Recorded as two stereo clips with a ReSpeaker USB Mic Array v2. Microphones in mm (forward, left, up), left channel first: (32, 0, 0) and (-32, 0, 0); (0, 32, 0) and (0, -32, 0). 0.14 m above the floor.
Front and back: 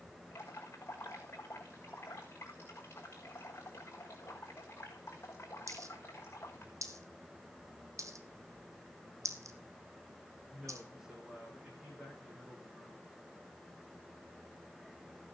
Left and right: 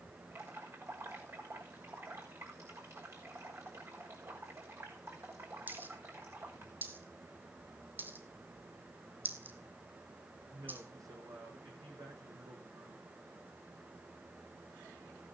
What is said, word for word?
No, it's allowed. If you back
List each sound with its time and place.
0.3 s dripping: 50° right, 6 m
5.7 s a dropped coin: 150° right, 2.5 m
10.5 s a man speaking: 100° right, 8 m